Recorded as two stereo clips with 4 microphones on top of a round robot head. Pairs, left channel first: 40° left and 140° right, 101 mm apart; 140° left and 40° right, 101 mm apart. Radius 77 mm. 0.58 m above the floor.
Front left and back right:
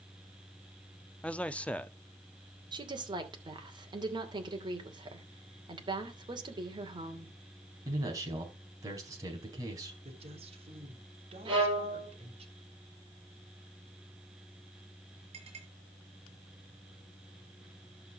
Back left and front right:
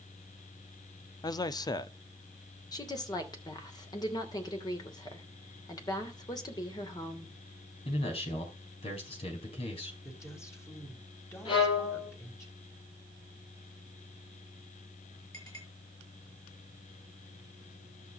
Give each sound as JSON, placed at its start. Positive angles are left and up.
{"t": 1.2, "sound": "a man speaking", "azimuth_deg": 115, "distance_m": 0.8}
{"t": 2.7, "sound": "a woman speaking", "azimuth_deg": -175, "distance_m": 2.5}
{"t": 7.8, "sound": "a man speaking", "azimuth_deg": 165, "distance_m": 4.0}
{"t": 10.1, "sound": "a woman speaking", "azimuth_deg": -155, "distance_m": 3.5}
{"t": 11.4, "sound": "a violin", "azimuth_deg": 180, "distance_m": 5.5}
{"t": 15.3, "sound": "a clink", "azimuth_deg": -165, "distance_m": 7.0}